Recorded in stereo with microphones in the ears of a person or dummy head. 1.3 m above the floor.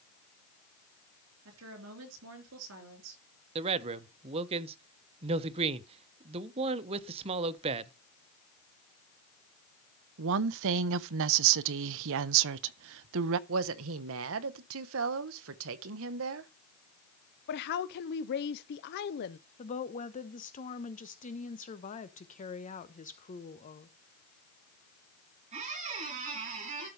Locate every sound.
1.4 s a woman speaking: 80° right, 3.5 m
3.5 s a man speaking: 35° right (ahead or behind), 0.9 m
10.2 s a woman speaking: 70° right (ahead or behind), 0.7 m
13.5 s a woman speaking: 75° right (ahead or behind), 1.0 m
17.5 s a woman speaking: 55° left (ahead or behind), 0.5 m
19.6 s a woman speaking: 40° left (ahead or behind), 1.1 m
25.5 s a squeak: 35° right (ahead or behind), 3 m